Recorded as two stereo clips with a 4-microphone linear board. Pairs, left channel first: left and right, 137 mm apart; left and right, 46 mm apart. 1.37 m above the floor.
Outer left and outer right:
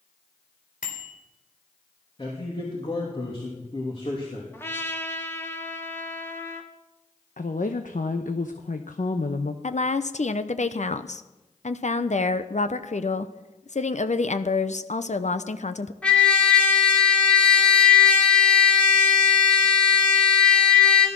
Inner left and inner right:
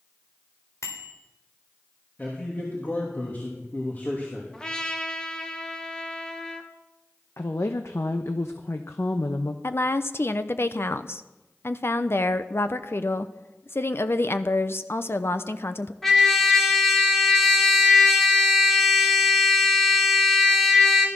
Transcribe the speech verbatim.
After you get the guard posted, we will search them. At a later time, it was quite common among... At last, he entered the bakehouse, and found there Robert Creedle, sitting over the embers, also lost in contemplation.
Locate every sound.
0.8 s a bicycle bell: 85° left, 4 m
2.2 s a man speaking: 40° left (ahead or behind), 3 m
4.5 s a trumpet: 15° left (ahead or behind), 1.5 m
7.4 s a woman speaking: 75° left (ahead or behind), 0.9 m
9.6 s a woman speaking: 60° left (ahead or behind), 0.7 m
16.0 s a trumpet: 10° left (ahead or behind), 2.5 m